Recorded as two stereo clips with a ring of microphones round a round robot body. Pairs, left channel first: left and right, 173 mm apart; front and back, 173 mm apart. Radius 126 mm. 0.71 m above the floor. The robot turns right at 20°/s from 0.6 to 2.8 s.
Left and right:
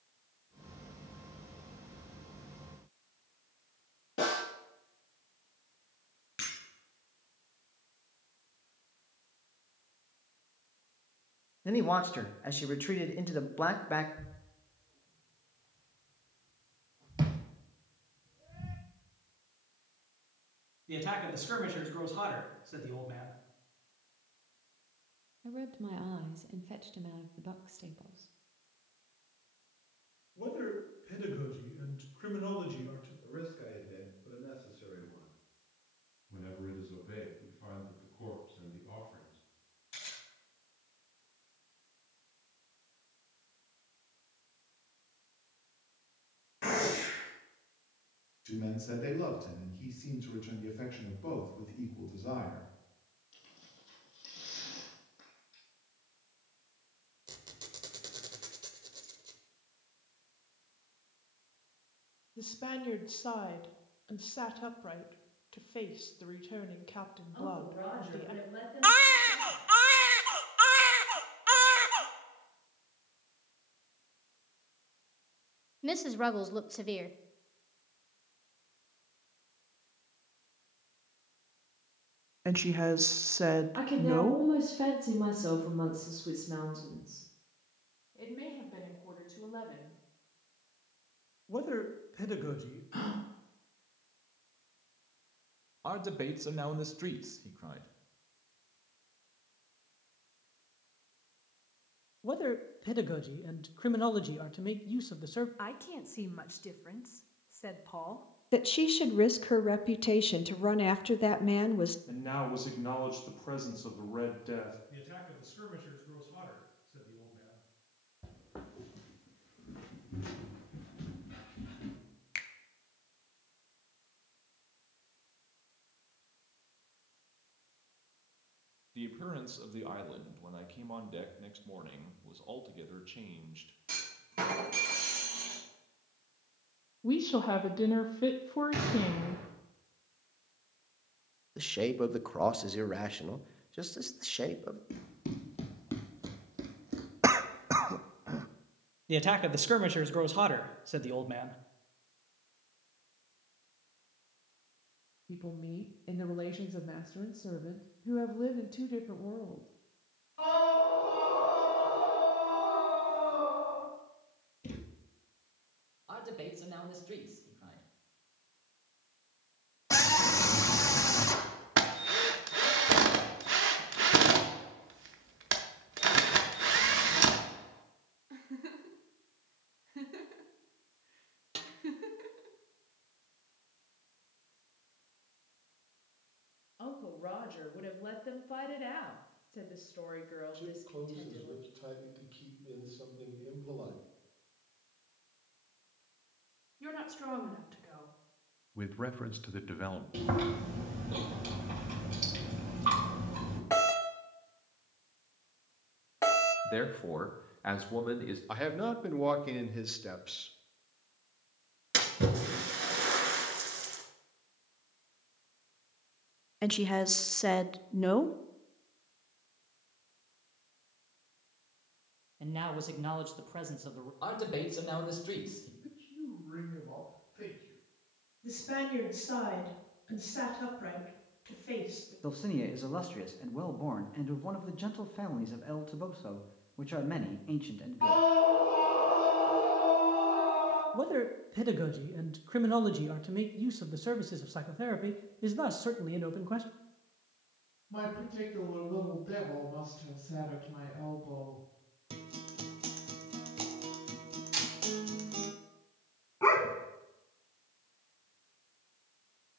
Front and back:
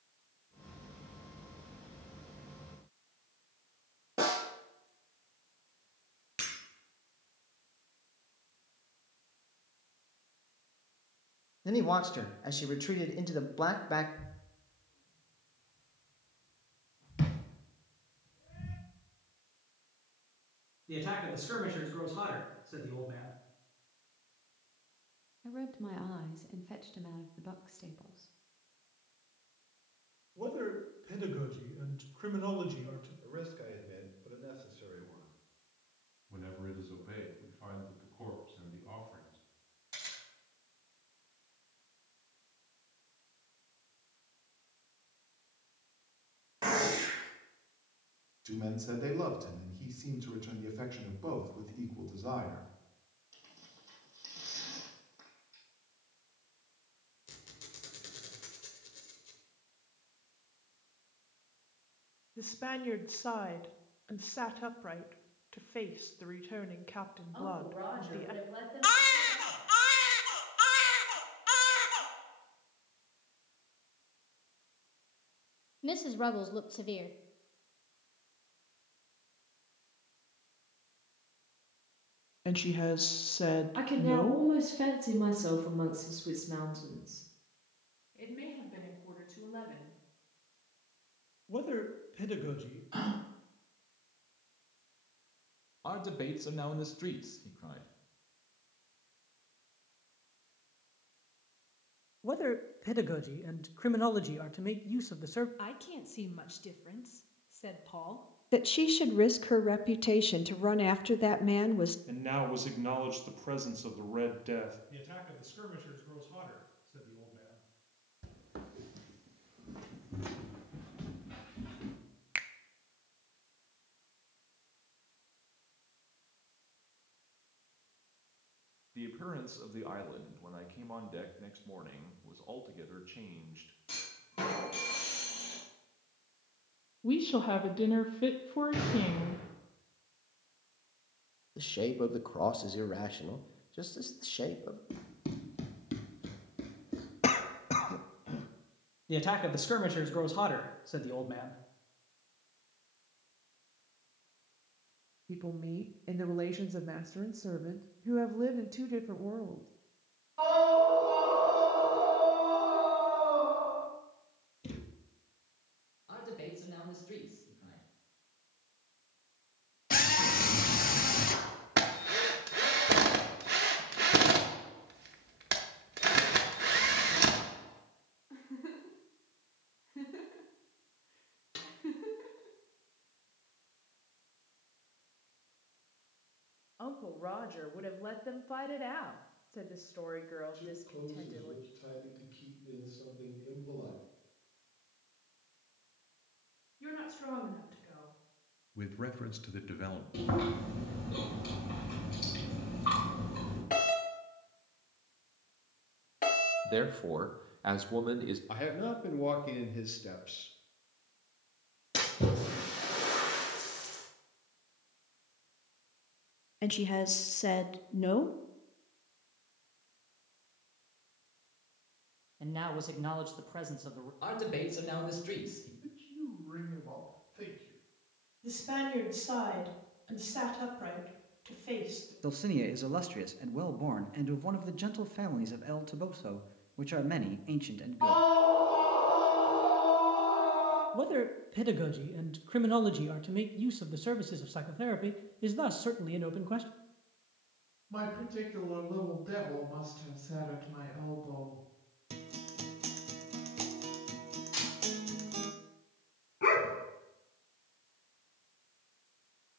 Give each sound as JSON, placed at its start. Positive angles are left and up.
{"t": 4.2, "sound": "a snare drum", "azimuth_deg": 105, "distance_m": 4.5}
{"t": 6.4, "sound": "breaking glass", "azimuth_deg": 130, "distance_m": 5.0}
{"t": 11.7, "sound": "a man speaking", "azimuth_deg": 25, "distance_m": 0.8}
{"t": 14.2, "sound": "a thud", "azimuth_deg": -25, "distance_m": 1.7}
{"t": 20.9, "sound": "a man speaking", "azimuth_deg": -95, "distance_m": 2.0}
{"t": 25.4, "sound": "a woman speaking", "azimuth_deg": -85, "distance_m": 0.7}
{"t": 30.4, "sound": "a man speaking", "azimuth_deg": 115, "distance_m": 2.5}
{"t": 33.2, "sound": "a man speaking", "azimuth_deg": 125, "distance_m": 3.5}
{"t": 36.3, "sound": "a man speaking", "azimuth_deg": 105, "distance_m": 5.5}
{"t": 39.9, "sound": "a camera shutter", "azimuth_deg": 115, "distance_m": 4.0}
{"t": 46.6, "sound": "a gunshot", "azimuth_deg": 115, "distance_m": 3.0}
{"t": 48.5, "sound": "a man speaking", "azimuth_deg": 115, "distance_m": 2.5}
{"t": 53.3, "sound": "tearing paper", "azimuth_deg": 105, "distance_m": 4.0}
{"t": 57.3, "sound": "a squeak", "azimuth_deg": -20, "distance_m": 1.0}
{"t": 62.4, "sound": "a woman speaking", "azimuth_deg": 70, "distance_m": 0.8}
{"t": 67.3, "sound": "a woman speaking", "azimuth_deg": 115, "distance_m": 4.5}
{"t": 68.8, "sound": "a baby crying", "azimuth_deg": -10, "distance_m": 0.6}
{"t": 75.8, "sound": "a woman speaking", "azimuth_deg": 0, "distance_m": 0.5}
{"t": 82.5, "sound": "a woman speaking", "azimuth_deg": -25, "distance_m": 0.5}
{"t": 83.8, "sound": "a woman speaking", "azimuth_deg": -150, "distance_m": 1.1}
{"t": 88.2, "sound": "a woman speaking", "azimuth_deg": 25, "distance_m": 1.8}
{"t": 91.5, "sound": "a man speaking", "azimuth_deg": 25, "distance_m": 1.1}
{"t": 92.9, "sound": "a gasp", "azimuth_deg": 120, "distance_m": 2.5}
{"t": 95.8, "sound": "a man speaking", "azimuth_deg": -40, "distance_m": 0.7}
{"t": 102.2, "sound": "a man speaking", "azimuth_deg": 55, "distance_m": 0.5}
{"t": 105.6, "sound": "a woman speaking", "azimuth_deg": 20, "distance_m": 0.7}
{"t": 108.5, "sound": "a woman speaking", "azimuth_deg": 45, "distance_m": 0.5}
{"t": 112.1, "sound": "a man speaking", "azimuth_deg": 150, "distance_m": 1.0}
{"t": 114.9, "sound": "a man speaking", "azimuth_deg": 130, "distance_m": 5.0}
{"t": 118.2, "sound": "footsteps", "azimuth_deg": -170, "distance_m": 1.3}
{"t": 122.3, "sound": "a finger snap", "azimuth_deg": 100, "distance_m": 0.6}
{"t": 128.9, "sound": "a man speaking", "azimuth_deg": -110, "distance_m": 0.7}
{"t": 133.9, "sound": "a clunk", "azimuth_deg": -60, "distance_m": 1.9}
{"t": 137.0, "sound": "a woman speaking", "azimuth_deg": 35, "distance_m": 0.6}
{"t": 138.7, "sound": "an explosion", "azimuth_deg": -70, "distance_m": 2.0}
{"t": 141.6, "sound": "a man speaking", "azimuth_deg": -5, "distance_m": 0.5}
{"t": 144.9, "sound": "running footsteps", "azimuth_deg": 60, "distance_m": 2.0}
{"t": 147.2, "sound": "a cough", "azimuth_deg": -25, "distance_m": 0.6}
{"t": 149.1, "sound": "a man speaking", "azimuth_deg": -60, "distance_m": 0.6}
{"t": 155.3, "sound": "a woman speaking", "azimuth_deg": 125, "distance_m": 0.5}
{"t": 160.4, "sound": "a scream", "azimuth_deg": 115, "distance_m": 3.5}
{"t": 164.6, "sound": "a thud", "azimuth_deg": 50, "distance_m": 1.8}
{"t": 166.1, "sound": "a man speaking", "azimuth_deg": -35, "distance_m": 2.5}
{"t": 169.9, "sound": "a scream", "azimuth_deg": 20, "distance_m": 1.0}
{"t": 171.8, "sound": "a drill", "azimuth_deg": -130, "distance_m": 0.5}
{"t": 178.3, "sound": "a giggle", "azimuth_deg": -75, "distance_m": 1.2}
{"t": 181.6, "sound": "a snare drum", "azimuth_deg": -35, "distance_m": 1.0}
{"t": 186.8, "sound": "a woman speaking", "azimuth_deg": 75, "distance_m": 0.9}
{"t": 190.5, "sound": "a man speaking", "azimuth_deg": -35, "distance_m": 3.0}
{"t": 196.8, "sound": "a woman speaking", "azimuth_deg": -15, "distance_m": 2.5}
{"t": 198.8, "sound": "a man speaking", "azimuth_deg": 10, "distance_m": 0.9}
{"t": 200.1, "sound": "chewing", "azimuth_deg": -45, "distance_m": 3.0}
{"t": 203.7, "sound": "a doorbell", "azimuth_deg": 20, "distance_m": 1.4}
{"t": 206.7, "sound": "a man speaking", "azimuth_deg": 165, "distance_m": 0.7}
{"t": 208.5, "sound": "a man speaking", "azimuth_deg": -5, "distance_m": 1.0}
{"t": 211.9, "sound": "a splash", "azimuth_deg": -75, "distance_m": 1.7}
{"t": 216.6, "sound": "a woman speaking", "azimuth_deg": 5, "distance_m": 0.5}
{"t": 222.4, "sound": "a man speaking", "azimuth_deg": -130, "distance_m": 0.7}
{"t": 224.2, "sound": "a man speaking", "azimuth_deg": 30, "distance_m": 2.0}
{"t": 225.8, "sound": "a man speaking", "azimuth_deg": 120, "distance_m": 5.0}
{"t": 228.4, "sound": "a woman speaking", "azimuth_deg": 130, "distance_m": 4.0}
{"t": 232.2, "sound": "a man speaking", "azimuth_deg": 175, "distance_m": 0.6}
{"t": 238.0, "sound": "a scream", "azimuth_deg": 60, "distance_m": 2.5}
{"t": 240.9, "sound": "a man speaking", "azimuth_deg": -145, "distance_m": 0.5}
{"t": 247.9, "sound": "a woman speaking", "azimuth_deg": 85, "distance_m": 4.0}
{"t": 252.1, "sound": "a guitar", "azimuth_deg": -140, "distance_m": 0.5}
{"t": 254.5, "sound": "a camera shutter", "azimuth_deg": -75, "distance_m": 3.5}
{"t": 256.4, "sound": "a dog barking", "azimuth_deg": 15, "distance_m": 1.5}